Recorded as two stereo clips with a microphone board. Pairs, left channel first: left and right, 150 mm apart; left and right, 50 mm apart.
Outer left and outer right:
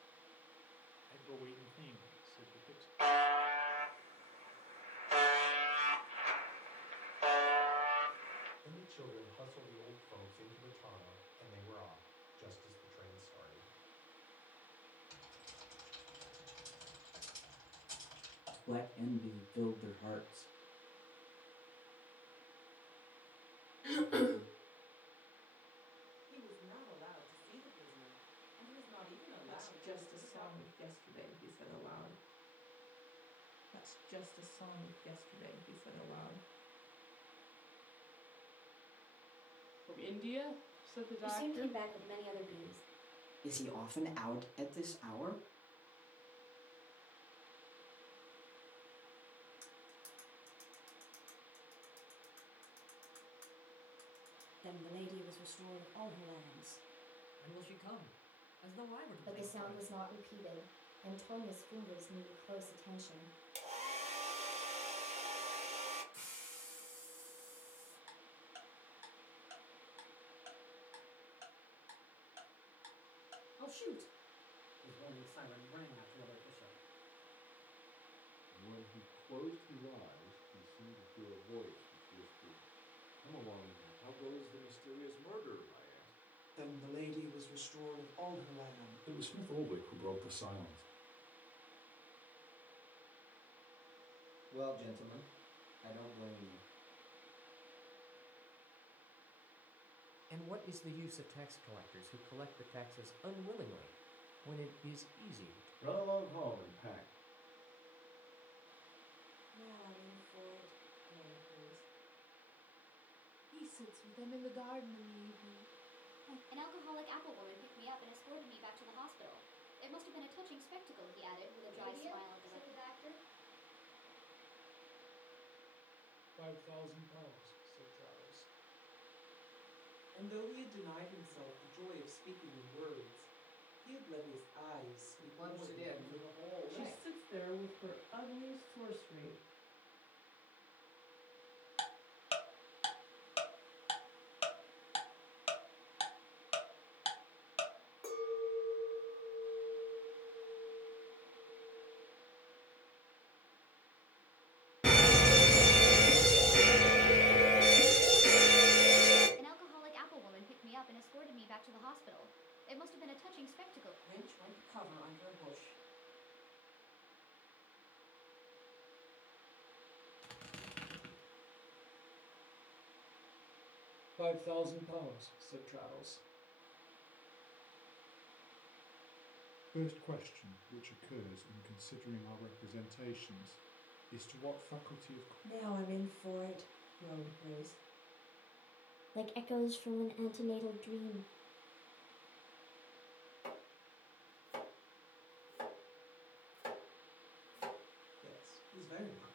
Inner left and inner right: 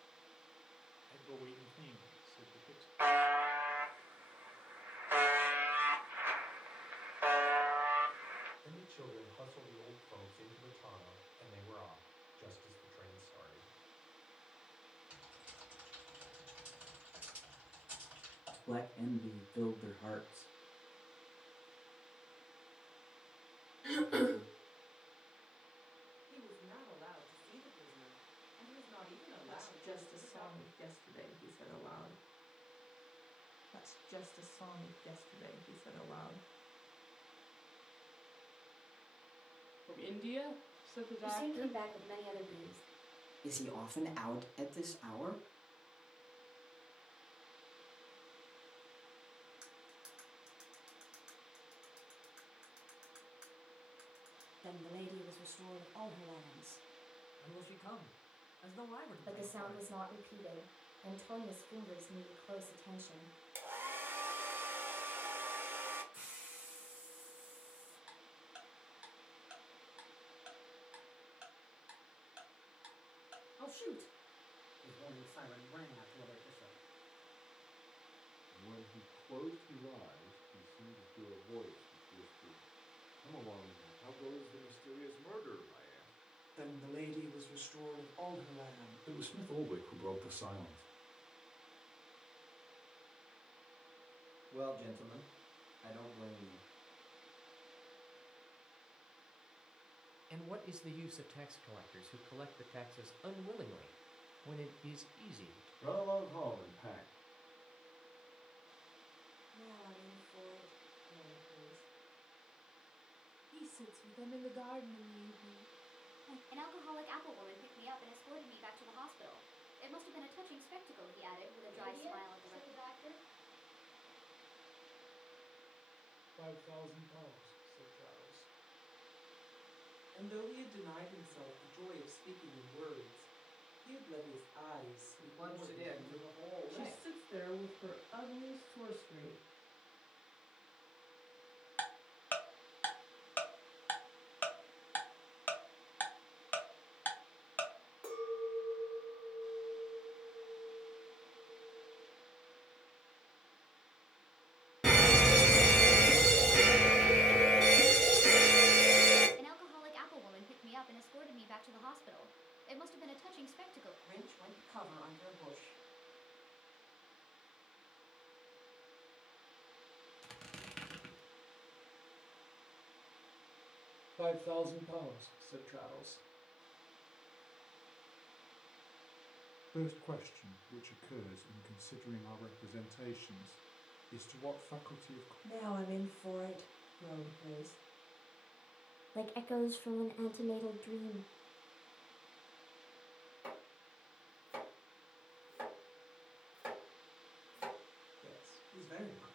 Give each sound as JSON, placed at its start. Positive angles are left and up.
{"t": 1.1, "sound": "a man speaking", "side_deg": 5, "distance_m": 0.6}
{"t": 3.0, "sound": "a buzzer", "side_deg": -50, "distance_m": 0.8}
{"t": 8.6, "sound": "a man speaking", "side_deg": -30, "distance_m": 2.5}
{"t": 15.1, "sound": "typing on a keyboard", "side_deg": -30, "distance_m": 2.5}
{"t": 18.7, "sound": "a man speaking", "side_deg": 85, "distance_m": 0.8}
{"t": 23.8, "sound": "throat clearing", "side_deg": 5, "distance_m": 1.5}
{"t": 26.3, "sound": "a woman speaking", "side_deg": -30, "distance_m": 1.7}
{"t": 29.5, "sound": "a woman speaking", "side_deg": 75, "distance_m": 1.1}
{"t": 33.7, "sound": "a woman speaking", "side_deg": 75, "distance_m": 0.7}
{"t": 39.9, "sound": "a woman speaking", "side_deg": 5, "distance_m": 1.0}
{"t": 41.2, "sound": "a woman speaking", "side_deg": -25, "distance_m": 2.5}
{"t": 43.4, "sound": "a man speaking", "side_deg": 5, "distance_m": 1.1}
{"t": 49.6, "sound": "cutlery clinking", "side_deg": -20, "distance_m": 3.0}
{"t": 54.6, "sound": "a woman speaking", "side_deg": -65, "distance_m": 0.8}
{"t": 57.4, "sound": "a man speaking", "side_deg": 85, "distance_m": 0.7}
{"t": 59.3, "sound": "a woman speaking", "side_deg": -50, "distance_m": 1.1}
{"t": 63.5, "sound": "a hair dryer", "side_deg": -50, "distance_m": 0.5}
{"t": 66.1, "sound": "a hiss", "side_deg": -20, "distance_m": 1.9}
{"t": 68.1, "sound": "ticking", "side_deg": -20, "distance_m": 1.4}
{"t": 73.6, "sound": "a man speaking", "side_deg": 60, "distance_m": 1.0}
{"t": 78.5, "sound": "a man speaking", "side_deg": 65, "distance_m": 1.0}
{"t": 84.0, "sound": "a man speaking", "side_deg": 40, "distance_m": 0.8}
{"t": 86.6, "sound": "a woman speaking", "side_deg": -25, "distance_m": 2.0}
{"t": 89.1, "sound": "a man speaking", "side_deg": -35, "distance_m": 1.6}
{"t": 94.5, "sound": "a man speaking", "side_deg": -60, "distance_m": 1.4}
{"t": 100.3, "sound": "a man speaking", "side_deg": -20, "distance_m": 0.5}
{"t": 105.8, "sound": "a man speaking", "side_deg": 75, "distance_m": 1.4}
{"t": 109.5, "sound": "a woman speaking", "side_deg": -45, "distance_m": 2.5}
{"t": 113.5, "sound": "a woman speaking", "side_deg": -5, "distance_m": 1.1}
{"t": 116.5, "sound": "a woman speaking", "side_deg": -35, "distance_m": 0.9}
{"t": 121.7, "sound": "a woman speaking", "side_deg": -20, "distance_m": 3.0}
{"t": 126.4, "sound": "a man speaking", "side_deg": -25, "distance_m": 2.5}
{"t": 130.1, "sound": "a woman speaking", "side_deg": -25, "distance_m": 1.9}
{"t": 135.2, "sound": "a man speaking", "side_deg": -25, "distance_m": 1.8}
{"t": 136.7, "sound": "a woman speaking", "side_deg": -25, "distance_m": 3.0}
{"t": 141.8, "sound": "ticking", "side_deg": 45, "distance_m": 0.6}
{"t": 148.0, "sound": "a clink", "side_deg": -20, "distance_m": 1.9}
{"t": 154.8, "sound": "a fire alarm", "side_deg": 5, "distance_m": 1.1}
{"t": 159.4, "sound": "a woman speaking", "side_deg": 5, "distance_m": 0.7}
{"t": 164.0, "sound": "a woman speaking", "side_deg": -35, "distance_m": 2.0}
{"t": 170.2, "sound": "a squeak", "side_deg": 10, "distance_m": 0.6}
{"t": 174.2, "sound": "a man speaking", "side_deg": -60, "distance_m": 1.7}
{"t": 179.7, "sound": "a man speaking", "side_deg": 80, "distance_m": 0.6}
{"t": 185.4, "sound": "a woman speaking", "side_deg": 90, "distance_m": 1.6}
{"t": 189.2, "sound": "a woman speaking", "side_deg": 50, "distance_m": 0.7}
{"t": 193.4, "sound": "chopping", "side_deg": -30, "distance_m": 2.5}
{"t": 198.2, "sound": "a woman speaking", "side_deg": -35, "distance_m": 1.8}